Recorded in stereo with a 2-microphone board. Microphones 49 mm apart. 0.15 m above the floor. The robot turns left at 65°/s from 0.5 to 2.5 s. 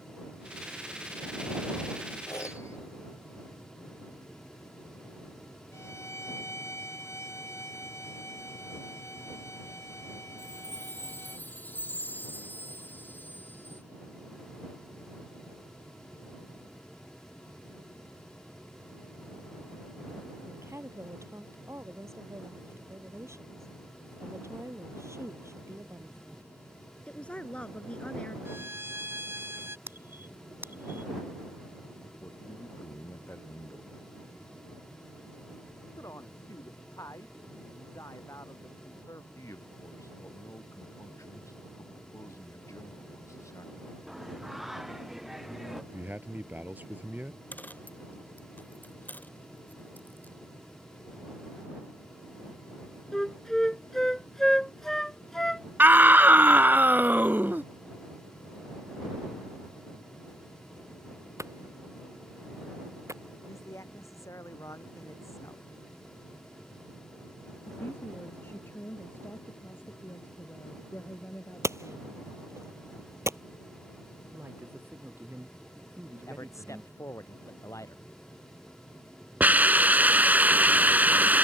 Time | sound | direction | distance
2.3 | a piano | 80° left | ?
5.7 | a violin | 70° left (ahead or behind) | ?
10.4 | a chime | 40° left (ahead or behind) | ?
20.4 | a woman speaking | 70° right (ahead or behind) | ?
27.1 | a woman speaking | 25° left (ahead or behind) | ?
28.4 | a violin | 55° right (ahead or behind) | ?
29.9 | a squeak | 45° right (ahead or behind) | ?
32.2 | a man speaking | 55° left (ahead or behind) | ?
36.0 | a woman speaking | 85° left | ?
39.4 | a man speaking | 85° left | ?
44.1 | singing | 5° right (ahead or behind) | ?
45.9 | a man speaking | 35° right (ahead or behind) | ?
47.5 | a dropped coin | 35° left (ahead or behind) | ?
53.1 | a flute | 10° left (ahead or behind) | ?
55.8 | a scream | 40° right (ahead or behind) | ?
61.4 | hammering | 85° right | ?
63.5 | a man speaking | 80° left | ?
67.7 | a woman speaking | 45° left (ahead or behind) | ?
71.6 | hammering | 75° right (ahead or behind) | ?
74.3 | a man speaking | 45° right (ahead or behind) | ?
76.3 | a man speaking | 80° left | ?
79.4 | a hiss | 35° right (ahead or behind) | ?